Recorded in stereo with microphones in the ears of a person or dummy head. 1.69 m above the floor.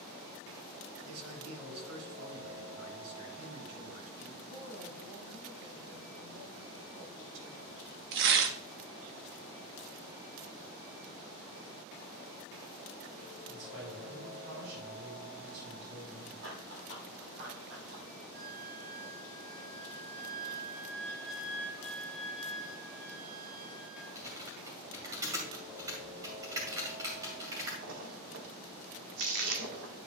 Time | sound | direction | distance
1.1 | a man speaking | 85° right | 2.0 m
4.5 | a woman speaking | 85° right | 3 m
8.1 | tearing paper | 60° right (ahead or behind) | 0.8 m
13.5 | a man speaking | 80° right | 4 m
16.4 | running footsteps | 65° right (ahead or behind) | 4.5 m
18.3 | a flute | 85° right | 3.5 m
24.1 | typing on a keyboard | 20° right (ahead or behind) | 2.5 m
27.8 | a splash | 70° right (ahead or behind) | 1.7 m